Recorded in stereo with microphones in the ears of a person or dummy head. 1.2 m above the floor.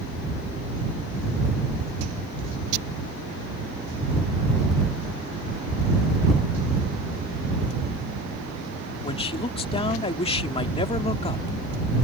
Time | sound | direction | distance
9.0 | a man speaking | 25° left (ahead or behind) | ?